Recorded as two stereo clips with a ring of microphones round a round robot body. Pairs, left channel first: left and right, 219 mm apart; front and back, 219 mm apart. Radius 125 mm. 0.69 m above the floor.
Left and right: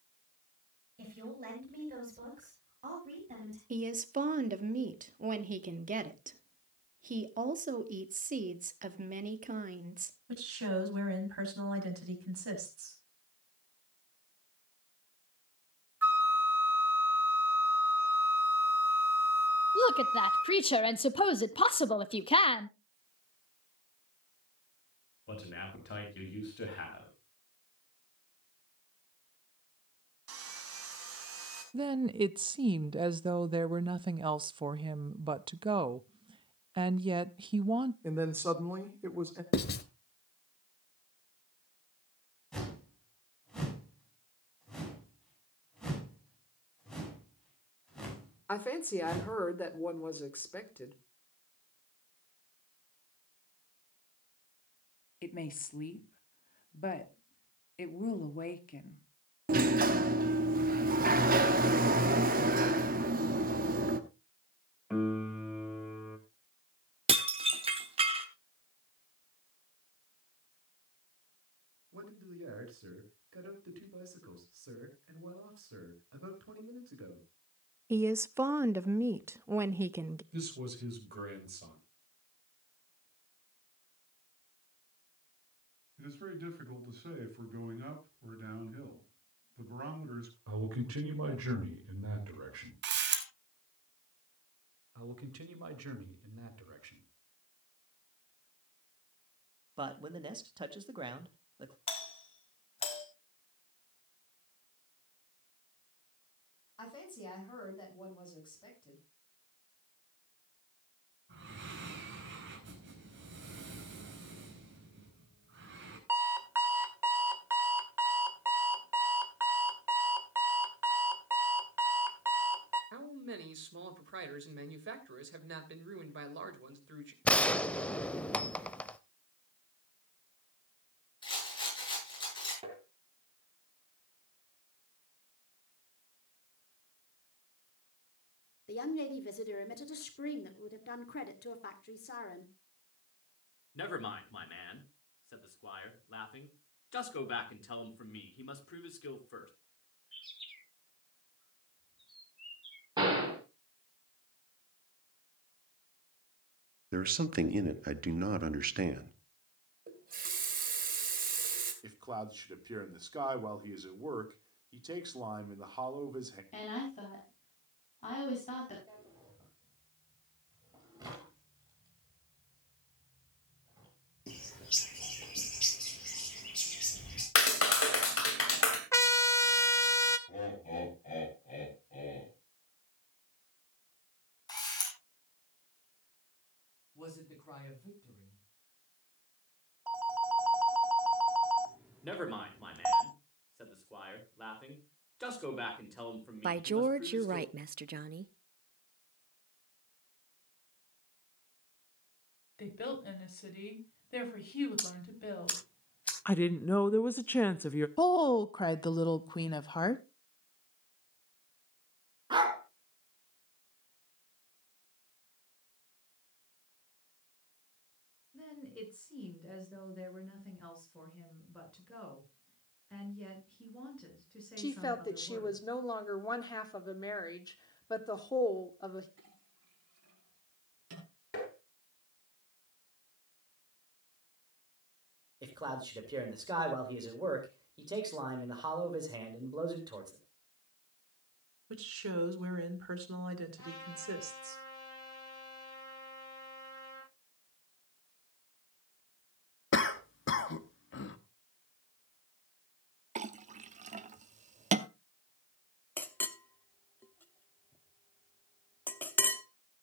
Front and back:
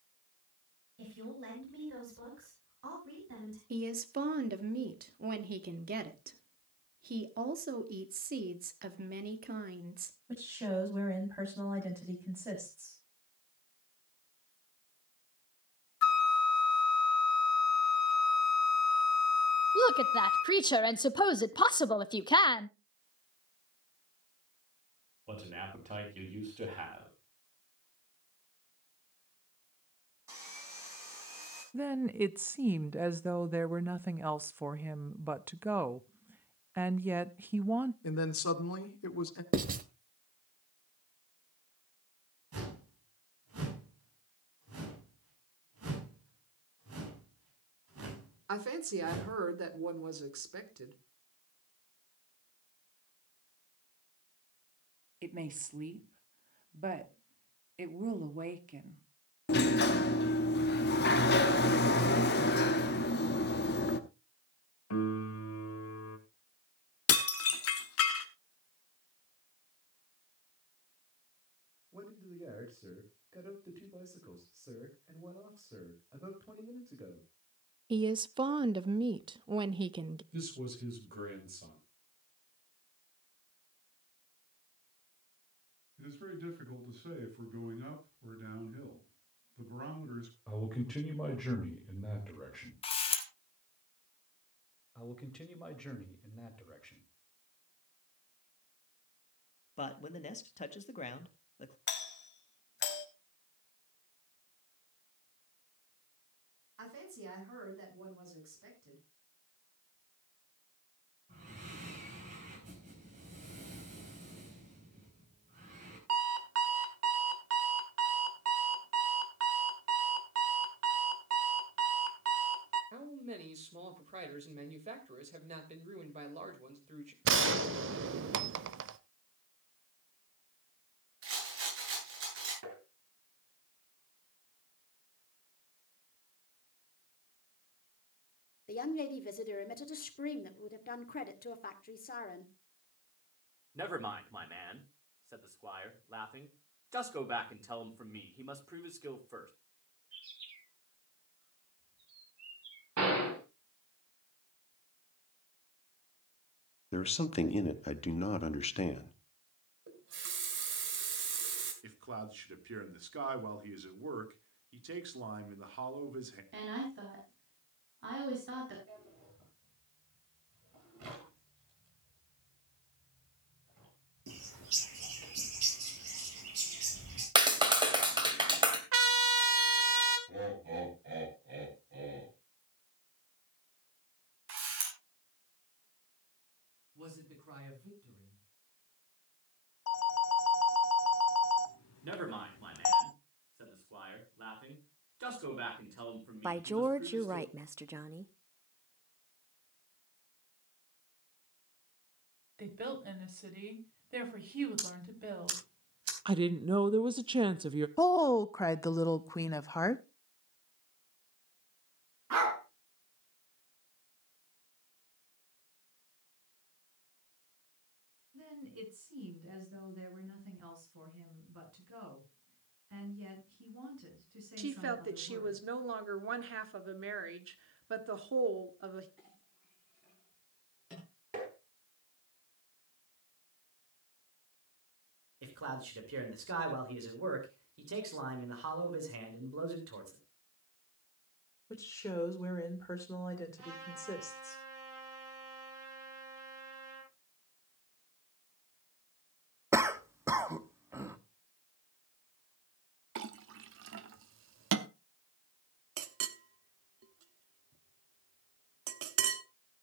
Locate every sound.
1.0 s a woman speaking: 135° right, 6.5 m; by 3.6 s 150° right, 7 m
3.7 s a woman speaking: 135° right, 1.5 m
10.3 s a woman speaking: 100° right, 4.5 m
16.0 s a flute: 5° right, 0.9 m
19.8 s a woman speaking: 50° left, 0.7 m
25.3 s a man speaking: 125° left, 4.5 m
30.3 s sawing: 100° right, 4.5 m
31.7 s a woman speaking: 115° right, 0.5 m
38.0 s a woman speaking: 10° right, 1.7 m
39.5 s writing: 130° left, 0.9 m
42.5 s a whoosh: 175° left, 7 m
48.5 s a woman speaking: 170° left, 2 m
55.2 s a woman speaking: 135° left, 1.6 m
59.5 s a sliding door: 40° right, 0.9 m
64.9 s a piano: straight ahead, 2.0 m
67.1 s dishes clattering: 25° right, 0.9 m
71.9 s a man speaking: 105° right, 3.5 m
77.9 s a woman speaking: 150° right, 0.5 m
80.3 s a man speaking: 130° right, 5.5 m
86.0 s a man speaking: 130° right, 5 m
90.5 s a man speaking: 90° right, 3.5 m
92.8 s a camera shutter: 60° right, 1.7 m
95.0 s a man speaking: 85° right, 3.5 m
99.8 s a man speaking: 35° right, 1.4 m
101.9 s a doorbell: 30° left, 2.0 m
106.8 s a woman speaking: 160° left, 7.5 m
111.3 s breathing: 120° right, 4.5 m
116.1 s an alarm clock: 170° right, 1.7 m
122.9 s a man speaking: 120° right, 3 m
127.2 s a gunshot: 175° left, 0.6 m
131.2 s a rattle: 160° left, 9 m
132.6 s tapping: 155° right, 3.5 m
138.7 s a woman speaking: 45° left, 2 m
143.8 s a man speaking: 105° left, 2.5 m
150.1 s a bird: straight behind, 8 m
153.0 s a gunshot: 160° right, 7 m
156.9 s a man speaking: 55° right, 1.1 m
159.9 s a running tap: 140° right, 2.5 m
161.8 s a man speaking: 160° right, 2 m
166.5 s a woman speaking: 145° left, 5.5 m
168.9 s a drawer: 165° right, 8.5 m
174.3 s a bird: 175° left, 9 m
177.3 s a clap: 110° left, 2.5 m
178.9 s a trumpet: 165° left, 1.5 m
180.3 s laughter: 145° left, 5 m
184.5 s a camera shutter: 160° left, 5.5 m
186.9 s a man speaking: 165° left, 8 m
189.9 s a phone ringing: 5° right, 0.6 m
192.0 s a man speaking: straight behind, 3.5 m
196.4 s a woman speaking: 105° right, 0.6 m
202.6 s a woman speaking: 135° left, 4 m
204.8 s ticking: 175° left, 4 m
206.2 s a woman speaking: 160° left, 0.5 m
208.0 s a woman speaking: 55° left, 0.6 m
212.3 s a dog barking: 160° right, 2 m
218.3 s a woman speaking: 175° left, 8.5 m
224.6 s a woman speaking: 160° left, 1.7 m
229.2 s a clink: 95° right, 6 m
231.3 s tapping: 125° left, 6 m
235.4 s a man speaking: 160° right, 3 m
241.7 s a woman speaking: 75° right, 2.5 m
243.6 s a trumpet: 165° left, 8.5 m
249.7 s a cough: 105° left, 1.3 m
253.2 s a clink: 145° right, 0.8 m
256.0 s a clink: 170° left, 1.1 m